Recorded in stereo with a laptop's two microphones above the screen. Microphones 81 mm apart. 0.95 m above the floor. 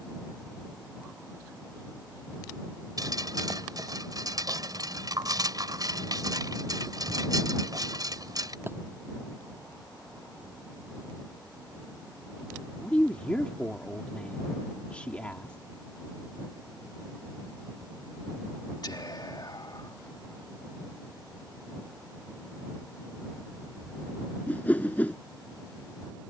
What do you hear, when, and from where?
3.0 s dripping: 55° right (ahead or behind)
8.7 s a thud: 30° right (ahead or behind)
12.8 s a woman speaking: 15° left (ahead or behind)
18.8 s whispering: 60° left (ahead or behind)
24.5 s a whoosh: 20° left (ahead or behind)